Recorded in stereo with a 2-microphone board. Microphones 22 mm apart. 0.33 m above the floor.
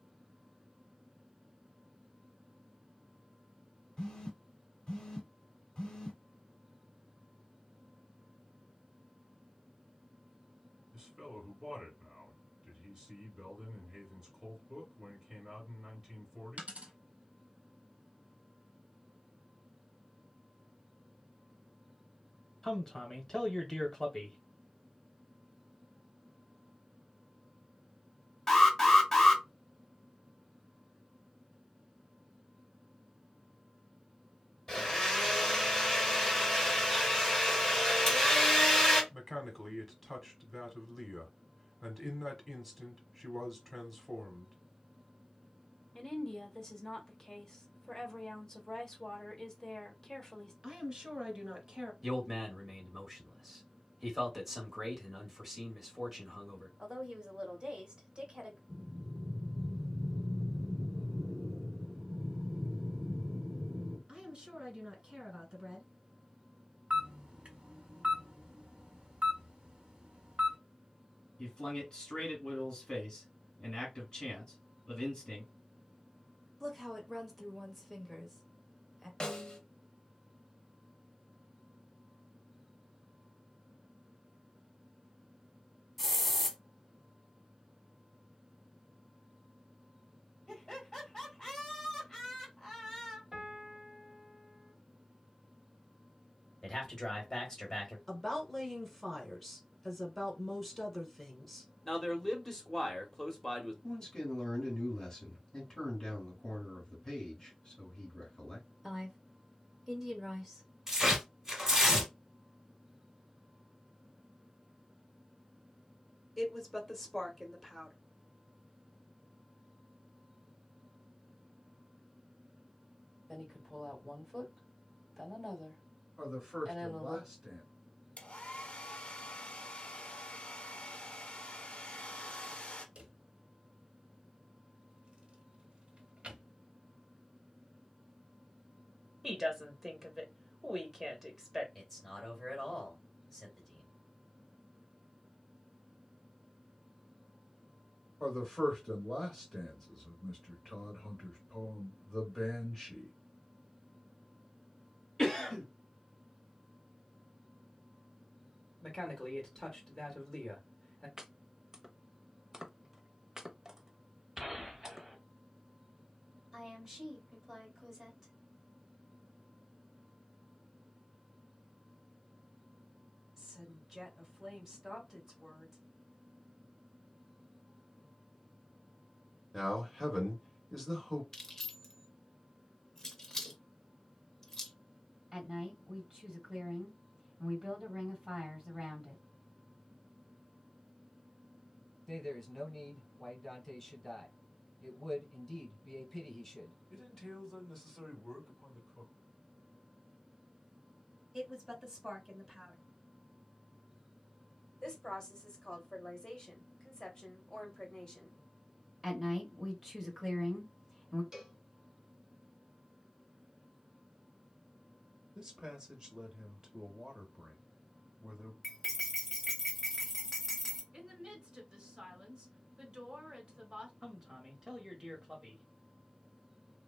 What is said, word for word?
This fellow who bought it now, did he see Belden and Haven's Colt book when it came out in nineteen forty? Come, Tommy, tell your dear Cluppy. Mechanically it touched that of Leah, and in that instant she was transformed. In India this is not the case. For every ounce of rice water is there, carefully... I am sure I do not care. The old man remained motionless. He felt that some great and unforeseen misfortune hung over... Although he was a little dazed, Dick had a... I am sure I do not care about the bread. He flung it straight at Whittle's face, an act of chance, of instinct. Look how it runs through one's fingers. They'd have to drive Baxter back. About laying fires, as about most other things. Now there lived a squire close by with... Winskin learned a new lesson and turned down the corner of the page so he'd recollect. Five. Indian rice. It was but the spark in the powder. Then he could pull out one foot, then another. Or the first and, and last stand. He doesn't think of it. We can't expect... It's not over at all, said the dean. Are the first and last stanzas of Mister Todd Hunter's poem, The Banshee. Mechanically, it touched that of Leah. And I am she, replied Cosette. Sudden jet of flame stopped its words. Now heaven is the hope. At night, we choose a clearing, and we build a ring of fires around it. Say there is no need why Dante should die. It would, indeed, be a pity he should. It entails unnecessary work upon the cook. It was but the spark in the powder. This process is called fertilization, conception, or impregnation. At night, we choose a clearing, and we... This passage led him to a water brink, where the... In the midst of this silence, the door at the bottom... Come, Tommy, tell your dear Cluppy.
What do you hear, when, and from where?
4.0 s a phone buzzing: 35° left (ahead or behind), 0.8 m
10.9 s a man speaking: 20° right (ahead or behind), 1.8 m
16.6 s a dropped coin: 80° right, 1.1 m
22.6 s a man speaking: 20° left (ahead or behind), 1.1 m
28.5 s an alarm: 15° left (ahead or behind), 1.1 m
34.7 s a blender: 25° left (ahead or behind), 1.5 m
39.1 s a man speaking: centre (ahead or behind), 1.0 m
46.0 s a woman speaking: 30° left (ahead or behind), 0.9 m
50.6 s a woman speaking: 35° right (ahead or behind), 1.1 m
52.0 s a man speaking: 10° right (ahead or behind), 1.2 m
56.8 s a woman speaking: 35° right (ahead or behind), 1.1 m
58.7 s breathing: 20° right (ahead or behind), 1.0 m
64.1 s a woman speaking: 40° right (ahead or behind), 1.8 m
66.9 s a camera shutter: 50° right (ahead or behind), 1.3 m
71.4 s a man speaking: 35° left (ahead or behind), 1.4 m
76.6 s a woman speaking: 5° left (ahead or behind), 0.9 m
79.2 s a snare drum: 40° left (ahead or behind), 0.7 m
86.0 s a hiss: centre (ahead or behind), 0.6 m
90.5 s laughter: 20° left (ahead or behind), 1.5 m
93.3 s a piano: 25° right (ahead or behind), 1.0 m
96.6 s a man speaking: 30° left (ahead or behind), 1.3 m
98.1 s a woman speaking: centre (ahead or behind), 1.2 m
101.8 s a man speaking: 15° left (ahead or behind), 0.9 m
103.8 s a man speaking: 35° left (ahead or behind), 1.4 m
108.8 s a woman speaking: centre (ahead or behind), 1.0 m
110.9 s tearing paper: 15° right (ahead or behind), 1.5 m
116.4 s a woman speaking: 10° left (ahead or behind), 0.9 m
123.3 s a woman speaking: 5° right (ahead or behind), 1.6 m
126.2 s a man speaking: centre (ahead or behind), 1.8 m
128.2 s a hair dryer: 65° left (ahead or behind), 0.6 m
132.9 s a drawer: 55° right (ahead or behind), 0.8 m
139.2 s a woman speaking: 10° right (ahead or behind), 0.9 m
141.8 s a man speaking: 20° left (ahead or behind), 1.6 m
148.2 s a man speaking: 10° left (ahead or behind), 1.1 m
155.2 s a cough: 30° left (ahead or behind), 1.5 m
158.8 s a man speaking: 25° left (ahead or behind), 1.0 m
161.2 s chopping: 20° right (ahead or behind), 0.6 m
164.4 s a gunshot: 5° right (ahead or behind), 1.1 m
166.5 s a woman speaking: 15° right (ahead or behind), 1.7 m
173.4 s a woman speaking: 5° right (ahead or behind), 1.7 m
179.5 s a man speaking: 10° left (ahead or behind), 1.2 m
181.3 s keys jangling: 25° left (ahead or behind), 0.5 m
185.3 s a woman speaking: 10° right (ahead or behind), 1.6 m
192.1 s a man speaking: 20° left (ahead or behind), 1.2 m
196.9 s a man speaking: 20° left (ahead or behind), 1.7 m
201.3 s a woman speaking: 20° right (ahead or behind), 1.4 m
204.8 s a woman speaking: 35° left (ahead or behind), 1.3 m
209.0 s a woman speaking: 10° right (ahead or behind), 1.1 m
211.3 s a cowbell: 25° right (ahead or behind), 1.6 m
215.3 s a man speaking: 30° right (ahead or behind), 1.0 m
218.6 s cutlery clinking: 15° left (ahead or behind), 1.0 m
220.9 s a woman speaking: 40° right (ahead or behind), 1.5 m
224.0 s a man speaking: 15° right (ahead or behind), 1.2 m